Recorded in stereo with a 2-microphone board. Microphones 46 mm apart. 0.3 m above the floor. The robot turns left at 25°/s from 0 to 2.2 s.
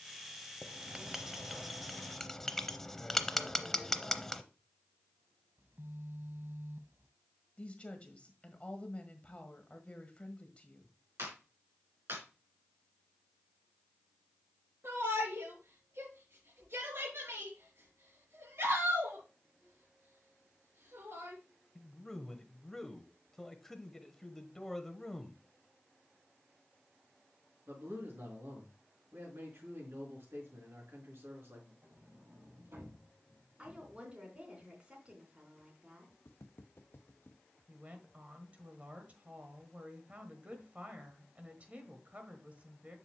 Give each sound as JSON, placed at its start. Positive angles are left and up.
{"t": 0.6, "sound": "writing", "side_deg": -20, "distance_m": 0.6}
{"t": 5.6, "sound": "a phone buzzing", "side_deg": -65, "distance_m": 0.5}
{"t": 7.6, "sound": "a woman speaking", "side_deg": 30, "distance_m": 1.6}
{"t": 11.2, "sound": "a clap", "side_deg": -70, "distance_m": 4.0}
{"t": 14.8, "sound": "a shout", "side_deg": -70, "distance_m": 4.5}
{"t": 21.8, "sound": "a man speaking", "side_deg": 10, "distance_m": 1.0}
{"t": 27.7, "sound": "a man speaking", "side_deg": -65, "distance_m": 4.5}
{"t": 31.8, "sound": "a sliding door", "side_deg": -70, "distance_m": 3.5}
{"t": 33.6, "sound": "a woman speaking", "side_deg": -25, "distance_m": 3.5}
{"t": 36.2, "sound": "footsteps", "side_deg": 70, "distance_m": 0.9}
{"t": 37.7, "sound": "a woman speaking", "side_deg": -35, "distance_m": 1.5}